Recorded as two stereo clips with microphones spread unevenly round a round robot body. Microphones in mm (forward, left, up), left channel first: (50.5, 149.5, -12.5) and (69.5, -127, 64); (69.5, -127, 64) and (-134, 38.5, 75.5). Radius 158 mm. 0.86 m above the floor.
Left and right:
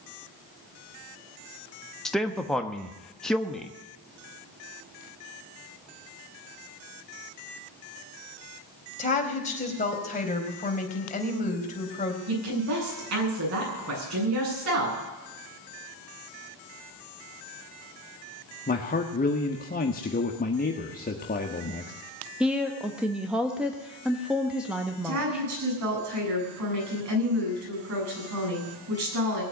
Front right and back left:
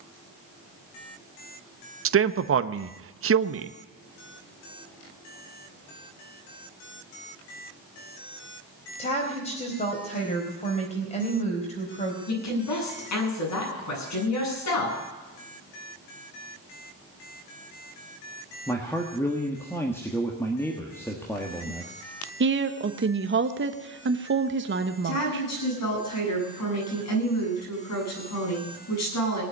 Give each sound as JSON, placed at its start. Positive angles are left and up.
{"t": 2.0, "sound": "a man speaking", "azimuth_deg": 175, "distance_m": 1.0}
{"t": 9.0, "sound": "a woman speaking", "azimuth_deg": 30, "distance_m": 4.0}
{"t": 12.3, "sound": "a woman speaking", "azimuth_deg": -55, "distance_m": 9.5}
{"t": 18.7, "sound": "a man speaking", "azimuth_deg": 40, "distance_m": 1.6}
{"t": 22.4, "sound": "a woman speaking", "azimuth_deg": 175, "distance_m": 1.4}
{"t": 25.0, "sound": "a woman speaking", "azimuth_deg": -60, "distance_m": 9.5}